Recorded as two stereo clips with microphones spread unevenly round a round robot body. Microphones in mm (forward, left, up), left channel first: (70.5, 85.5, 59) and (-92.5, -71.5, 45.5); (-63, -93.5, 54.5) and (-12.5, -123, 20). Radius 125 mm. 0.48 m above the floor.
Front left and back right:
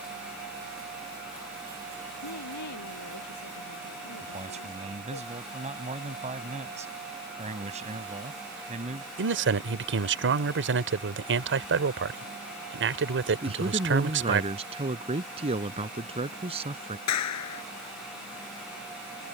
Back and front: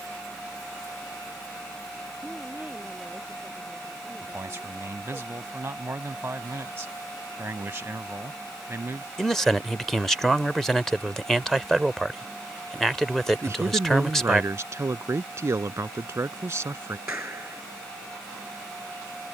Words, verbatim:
Points remain visible for not more than five minutes, during which interval they moved. In the Senate, he became a strong representative of the anti-federal party and acted with it until his term expired. Writers tell a great deal about the dreadful suffering.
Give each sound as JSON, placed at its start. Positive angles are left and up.
{"t": 2.2, "sound": "a woman speaking", "azimuth_deg": 45}
{"t": 4.2, "sound": "a man speaking", "azimuth_deg": -75}
{"t": 9.2, "sound": "a man speaking", "azimuth_deg": -110}
{"t": 13.4, "sound": "a man speaking", "azimuth_deg": -70}
{"t": 17.1, "sound": "a clap", "azimuth_deg": 50}